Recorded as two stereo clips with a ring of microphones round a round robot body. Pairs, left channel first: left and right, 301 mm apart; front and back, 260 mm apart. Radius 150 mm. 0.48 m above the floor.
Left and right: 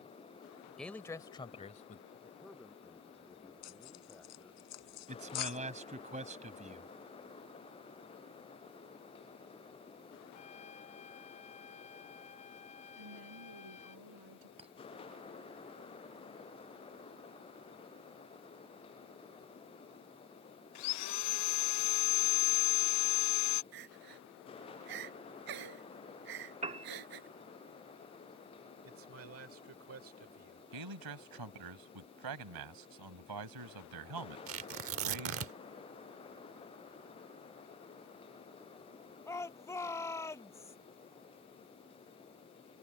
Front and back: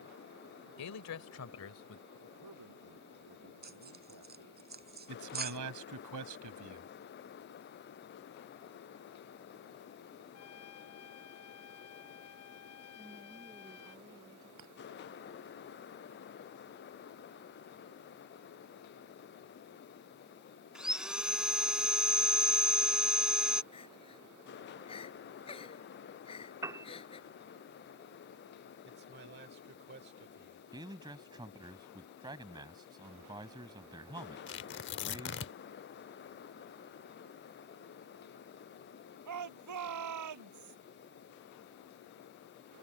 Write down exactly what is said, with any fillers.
Gaily dressed trumpeters with... It's my last request of you. Gaily dressed trumpeters with dragon masks on the visors of their helmets raise...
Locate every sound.
0.8 s a man speaking: straight ahead; by 2.1 s 30° left
2.2 s a man speaking: straight behind
3.6 s tearing paper: 130° left
5.1 s a man speaking: 155° right
10.3 s a trumpet: 20° left
13.0 s a woman speaking: 100° right
14.6 s a clink: 160° right
20.8 s sawing: 95° left
23.7 s crying: 75° right
26.6 s a piano: 120° right
28.8 s a man speaking: 130° right
30.7 s a man speaking: 105° right
34.5 s tearing paper: 50° right
39.3 s a shout: 170° left